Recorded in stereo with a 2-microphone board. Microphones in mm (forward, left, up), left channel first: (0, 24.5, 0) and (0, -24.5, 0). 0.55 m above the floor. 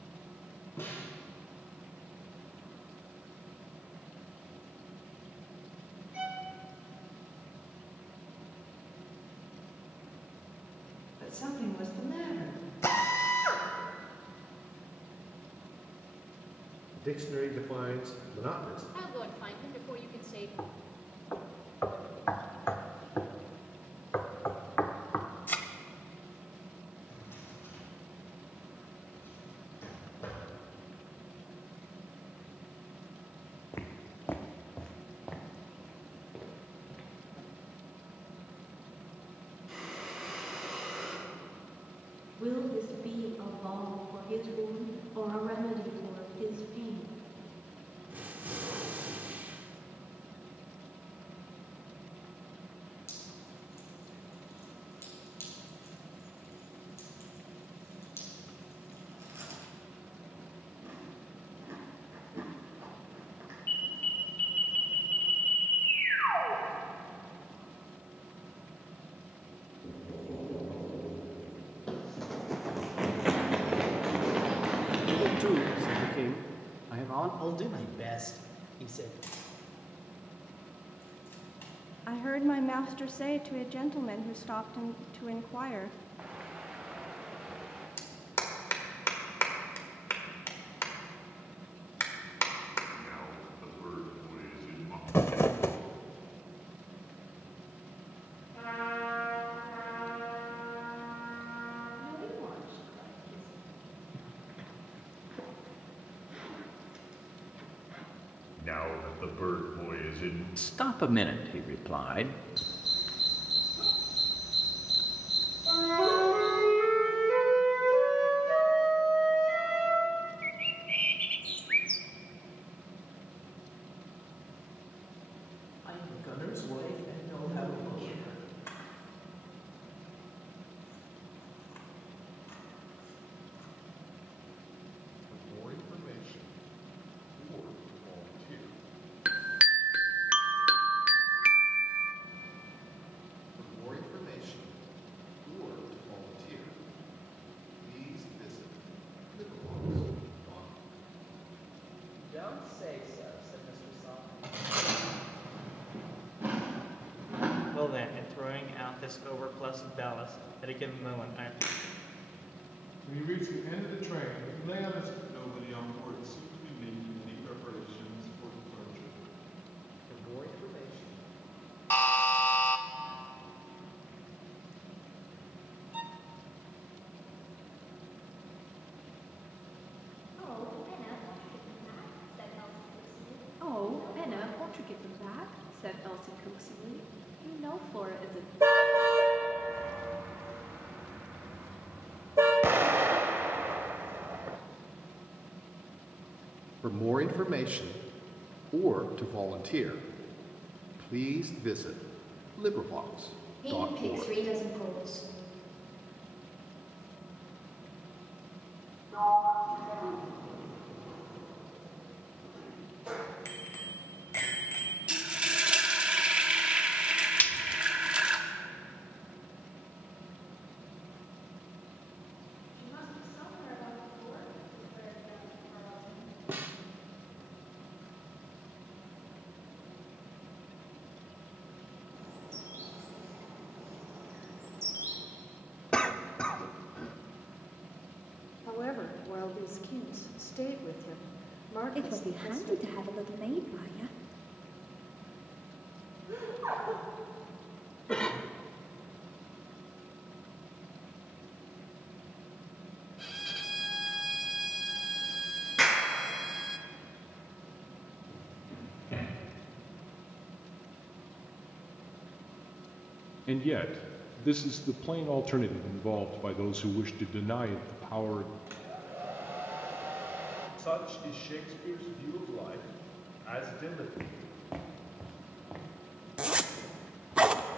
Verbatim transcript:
But something was the matter. The dictionary defines monotonous. I'll go and find him before you can save him. Will this be a balm for his wound, or a remedy for his pain? I'll, I'll do my best, he said. I heard my master say to a gentleman who stopped him to inquire. Now the bird plays in my... Now that the bird boy is in... Stop a minute, he replied. I am a gunner's wife and know how to motor. For more information, or volunteer. For more information, or volunteer, please visit Liverpool dot com. Don't say so, said Mister Solomon. Well then, in throwing out this overplus of ballast, at a given moment, I... When you reach the end of the train, you lay on his... Nobody on board seemed to be making any preparations for departure. For more information... Oh, Anna, won't you give them back? said Elsie coaxingly. You know Flora is a... For more information, or to volunteer, please visit LibriVox dot org. Pick three dozen poles. However, while these kids stayed with him, Marcus... It will be handy to have a little maid by you. And yet, this is the plain alternative involved by those who wish to deny it the power. Such is Shakespeare's view of life as delivered.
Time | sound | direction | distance
0.8 | a snare drum | 55° left (ahead or behind) | 4.5 m
6.1 | a violin | 30° right (ahead or behind) | 2 m
11.2 | a woman speaking | 25° left (ahead or behind) | 4 m
12.8 | a drill | 75° left (ahead or behind) | 1.9 m
17.0 | a man speaking | 20° right (ahead or behind) | 1.7 m
18.9 | a woman speaking | 25° left (ahead or behind) | 1.8 m
20.6 | knocking | 50° left (ahead or behind) | 1.0 m
25.5 | a thud | 45° left (ahead or behind) | 1.0 m
27.1 | a drawer | 60° left (ahead or behind) | 6.5 m
33.7 | footsteps | 70° left (ahead or behind) | 1.3 m
39.7 | breathing | 5° right (ahead or behind) | 6.5 m
42.4 | a woman speaking | 25° right (ahead or behind) | 5 m
48.1 | an explosion | 40° right (ahead or behind) | 0.8 m
53.1 | dripping | 70° left (ahead or behind) | 4.5 m
59.1 | chewing | 75° right (ahead or behind) | 4 m
63.7 | an alarm | 55° left (ahead or behind) | 2.5 m
69.8 | knocking | 40° left (ahead or behind) | 5 m
71.9 | running footsteps | 20° left (ahead or behind) | 0.8 m
75.1 | a man speaking | 25° right (ahead or behind) | 1.1 m
77.4 | a man speaking | 15° left (ahead or behind) | 1.2 m
79.2 | a camera shutter | 60° left (ahead or behind) | 3.5 m
82.1 | a woman speaking | 25° left (ahead or behind) | 0.7 m
86.2 | footsteps | 25° right (ahead or behind) | 2.5 m
88.0 | a clap | 60° left (ahead or behind) | 1.7 m
92.9 | a man speaking | 15° left (ahead or behind) | 4.5 m
95.1 | crumpling | 60° left (ahead or behind) | 0.6 m
98.5 | a trumpet | 45° left (ahead or behind) | 6.5 m
102.0 | a woman speaking | 50° right (ahead or behind) | 4 m
104.1 | a zipper | 20° right (ahead or behind) | 1.9 m
108.6 | a man speaking | 40° left (ahead or behind) | 1.8 m
110.6 | a man speaking | 25° left (ahead or behind) | 0.7 m
112.6 | a dog barking | 5° right (ahead or behind) | 2.5 m
115.7 | a flute | 5° right (ahead or behind) | 5 m
120.4 | a bird | 30° left (ahead or behind) | 0.6 m
125.8 | a woman speaking | 75° left (ahead or behind) | 4 m
127.3 | a woman speaking | 20° right (ahead or behind) | 2.5 m
128.7 | a camera shutter | 60° left (ahead or behind) | 2.5 m
135.3 | a man speaking | 25° left (ahead or behind) | 2 m
139.2 | a chime | 30° right (ahead or behind) | 0.6 m
143.6 | a man speaking | centre (ahead or behind) | 4.5 m
149.6 | a whoosh | 80° right | 0.5 m
152.2 | a woman speaking | 10° right (ahead or behind) | 1.8 m
154.4 | chewing | 50° right (ahead or behind) | 5.5 m
157.7 | a man speaking | 20° left (ahead or behind) | 1.3 m
161.6 | breaking glass | 90° left | 5 m
163.1 | a man speaking | 70° left (ahead or behind) | 3.5 m
165.3 | a man speaking | 15° left (ahead or behind) | 4.5 m
170.1 | a man speaking | 40° left (ahead or behind) | 1.6 m
171.9 | a buzzer | 45° left (ahead or behind) | 0.9 m
175.9 | a violin | 40° right (ahead or behind) | 0.9 m
180.4 | a woman speaking | 35° left (ahead or behind) | 3 m
183.6 | a woman speaking | 20° right (ahead or behind) | 1.1 m
188.6 | a car horn | 80° right | 7 m
192.6 | an explosion | 55° right (ahead or behind) | 0.9 m
196.8 | a man speaking | 30° right (ahead or behind) | 1.0 m
203.6 | a woman speaking | 10° left (ahead or behind) | 5.5 m
209.1 | a sliding door | 25° right (ahead or behind) | 6.5 m
213.4 | a bicycle bell | 75° left (ahead or behind) | 2 m
215.1 | frying | 25° right (ahead or behind) | 1.2 m
217.4 | frying | 40° left (ahead or behind) | 0.6 m
222.7 | a woman speaking | 70° left (ahead or behind) | 7 m
226.5 | a snare drum | 50° right (ahead or behind) | 0.8 m
232.1 | a bird | 80° right | 3 m
235.9 | a cough | 20° left (ahead or behind) | 1.1 m
238.7 | a woman speaking | 60° left (ahead or behind) | 1.4 m
241.9 | a woman speaking | 25° right (ahead or behind) | 1.1 m
246.3 | laughter | 80° right | 6.5 m
248.1 | a cough | 20° left (ahead or behind) | 1.4 m
253.2 | a violin | centre (ahead or behind) | 1.2 m
255.8 | a clap | centre (ahead or behind) | 5.5 m
258.3 | a drawer | 60° left (ahead or behind) | 6 m
263.5 | a man speaking | 20° left (ahead or behind) | 0.6 m
268.7 | a hair dryer | 60° right (ahead or behind) | 1.5 m
270.8 | a man speaking | 20° left (ahead or behind) | 2.0 m
274.2 | footsteps | 5° right (ahead or behind) | 1.6 m
276.4 | a zipper | 25° right (ahead or behind) | 0.7 m